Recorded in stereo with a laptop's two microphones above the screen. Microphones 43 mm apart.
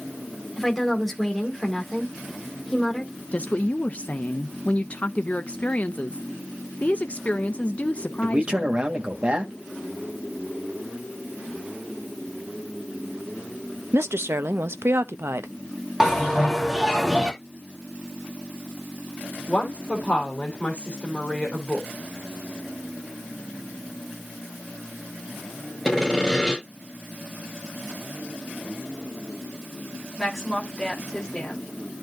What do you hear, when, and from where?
0.6 s a woman speaking: 5° left (ahead or behind), 2.5 m
3.3 s a woman speaking: 35° left (ahead or behind), 0.7 m
8.2 s a man speaking: 30° right (ahead or behind), 1.3 m
13.9 s a woman speaking: 75° right (ahead or behind), 0.7 m
16.0 s a bell: 10° right (ahead or behind), 2 m
19.5 s a woman speaking: 30° left (ahead or behind), 3 m
25.9 s sawing: 5° right (ahead or behind), 5.5 m
30.2 s a woman speaking: 5° left (ahead or behind), 3.5 m